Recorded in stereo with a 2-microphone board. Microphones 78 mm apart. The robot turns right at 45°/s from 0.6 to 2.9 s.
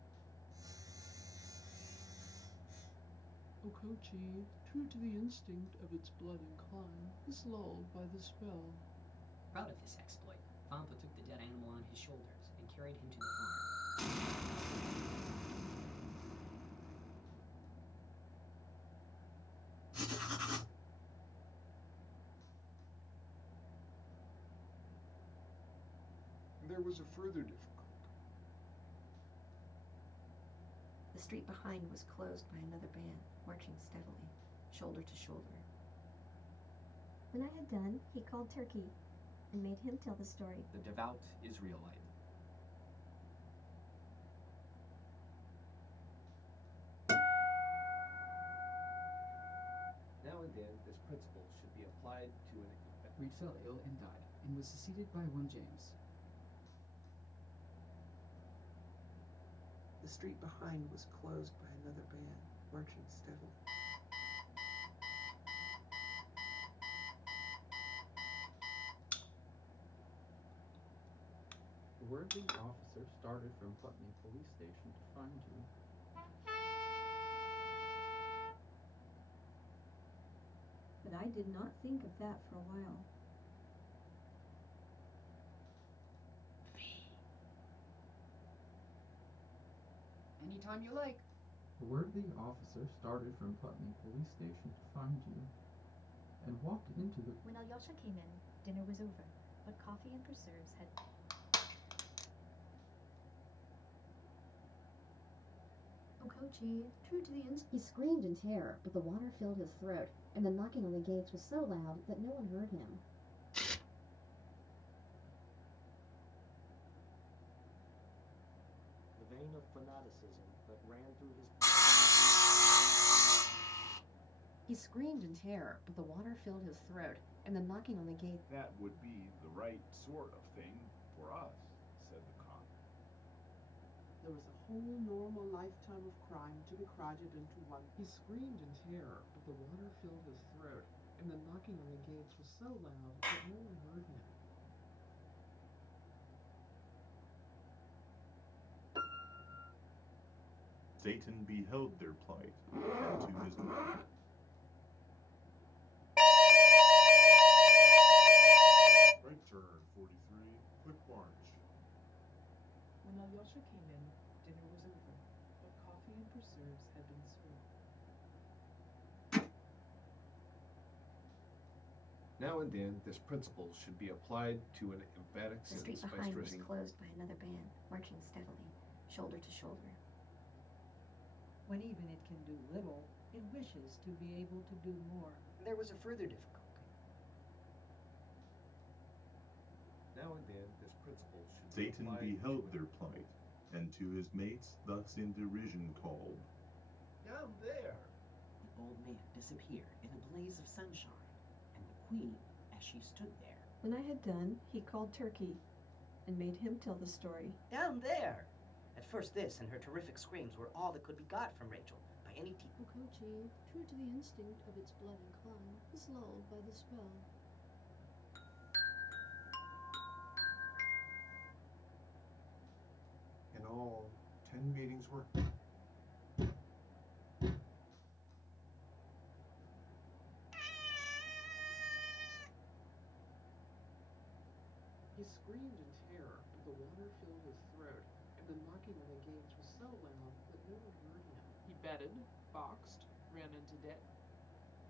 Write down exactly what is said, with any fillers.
Okochi, true to the instinct of its blood and climb, is lulled by the spell. Proud of this exploit, Fampa took the dead animal on his shoulders and carried him to the farm. There was a further difficulty. The street behind was closed by another band, marching steadily, shoulder to shoulder. When I had done, he called Turkey and made him tell the story. The devout Israelite. Now and then, this principle should be applied to an... Reed fell ill and died, and was succeeded by one James. The street behind was closed by another band, marching steadily. The worthy officer started from Putney Police Station to find you. But I did not think of that for a while. Anytime you like. The worthy officer started from Putney Police Station to find you, and walked into the... When Alyosha came in, dinner was over, but coffee and preserves had... Okochi, true to the instinct... He screamed in terror, but the water filled his throat, and the knocking on the gates was so loud that no one heard him. The vein of fanaticism that ran through his... He screamed in terror, but the water filled his throat, and the knocking on the gate... That would be the right sort of thing for us, said the cop. There was a whole normal lifetime of crime to be crowded into one. He screamed in terror, but the water filled his throat, and the knocking on the gates was so loud that no one heard him. Satan beheld their plight, and to his... Right turn, forty-three, quick march. When Alyosha came in, dinner was over, but coffee and preserves had been served. Now and then, this principle should be applied to an emphatic sentence by stressing... The street behind was closed by another band, marching steadily, shoulder to shoulder. When even it can do little, it wishes to be able to do more. There was a further difficulty. Now and then, this principle should Satan be beheld their plight, and to his mates thus in derision called. Down there! The old man disappeared in a blaze of sunshine, and the queen, as she stood there. When I had done, he called Turkey, and made him tell the story. Down there! At first this and her terrific screams were all that could be got from Rachel by any te- Okochi, true to the instinct of its blood and climb, is lulled by the spell. In all, ten meetings were... He screamed in terror, but the water filled his throat, and the knocking on the gates was so loud that no one heard him. He betted, boxed, ran into debt.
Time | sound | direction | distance
3.6 | a woman speaking | 10° left (ahead or behind) | 1.0 m
9.5 | a man speaking | 15° right (ahead or behind) | 2 m
13.2 | an explosion | centre (ahead or behind) | 0.5 m
19.9 | writing | 15° right (ahead or behind) | 2.5 m
26.6 | a man speaking | 10° left (ahead or behind) | 1.3 m
31.1 | a woman speaking | 10° right (ahead or behind) | 1.9 m
37.3 | a woman speaking | 35° right (ahead or behind) | 1.6 m
40.7 | a man speaking | 20° right (ahead or behind) | 1.0 m
47.1 | a guitar | 35° right (ahead or behind) | 2.5 m
50.2 | a man speaking | 20° right (ahead or behind) | 1.7 m
53.2 | a man speaking | 45° right (ahead or behind) | 1.7 m
60.0 | a woman speaking | 45° right (ahead or behind) | 2 m
63.7 | an alarm clock | 15° right (ahead or behind) | 2.5 m
69.1 | a pop | 20° left (ahead or behind) | 0.5 m
72.0 | a man speaking | 20° right (ahead or behind) | 3 m
76.2 | a trumpet | 15° right (ahead or behind) | 2.5 m
81.0 | a woman speaking | 35° left (ahead or behind) | 1.6 m
86.6 | whispering | 25° left (ahead or behind) | 1.0 m
90.4 | a woman speaking | 35° right (ahead or behind) | 2.5 m
91.8 | a man speaking | 50° right (ahead or behind) | 1.5 m
97.4 | a woman speaking | 25° right (ahead or behind) | 1.4 m
101.0 | crushing | 60° left (ahead or behind) | 0.7 m
106.2 | a woman speaking | 25° left (ahead or behind) | 1.2 m
107.7 | a woman speaking | 60° right (ahead or behind) | 2 m
113.5 | tearing paper | 10° left (ahead or behind) | 0.7 m
119.2 | a man speaking | 5° left (ahead or behind) | 1.5 m
121.6 | sawing | 45° left (ahead or behind) | 0.6 m
124.7 | a woman speaking | 5° right (ahead or behind) | 1.1 m
128.5 | a man speaking | 25° right (ahead or behind) | 1.8 m
134.2 | a woman speaking | 30° left (ahead or behind) | 1.1 m
138.0 | a woman speaking | 10° right (ahead or behind) | 3.5 m
143.2 | a clap | 20° left (ahead or behind) | 1.3 m
148.9 | a piano | 85° right | 0.6 m
151.0 | a man speaking | 25° right (ahead or behind) | 1.2 m
152.7 | a zipper | 40° right (ahead or behind) | 1.2 m
156.2 | an alarm | 10° right (ahead or behind) | 0.7 m
159.2 | a man speaking | 40° right (ahead or behind) | 2 m
163.0 | a woman speaking | 20° right (ahead or behind) | 3 m
169.3 | hammering | 5° left (ahead or behind) | 1.8 m
172.4 | a man speaking | 15° right (ahead or behind) | 1.3 m
175.7 | a woman speaking | 20° right (ahead or behind) | 1.6 m
181.7 | a man speaking | 10° right (ahead or behind) | 1.2 m
185.6 | a man speaking | 15° left (ahead or behind) | 1.0 m
190.1 | a man speaking | 25° right (ahead or behind) | 1.2 m
191.7 | a man speaking | 35° right (ahead or behind) | 2 m
197.2 | a man speaking | 15° right (ahead or behind) | 3 m
198.6 | a woman speaking | 20° left (ahead or behind) | 1.2 m
203.8 | a woman speaking | 20° right (ahead or behind) | 1.3 m
207.7 | a man speaking | 5° left (ahead or behind) | 1.1 m
212.8 | a woman speaking | 5° right (ahead or behind) | 1.6 m
218.3 | a chime | 40° left (ahead or behind) | 0.8 m
223.5 | a man speaking | 30° right (ahead or behind) | 1.8 m
225.3 | a thud | 75° right (ahead or behind) | 0.6 m
230.5 | a cat meowing | centre (ahead or behind) | 0.8 m
235.2 | a woman speaking | 15° right (ahead or behind) | 3 m
241.7 | a woman speaking | 5° right (ahead or behind) | 1.4 m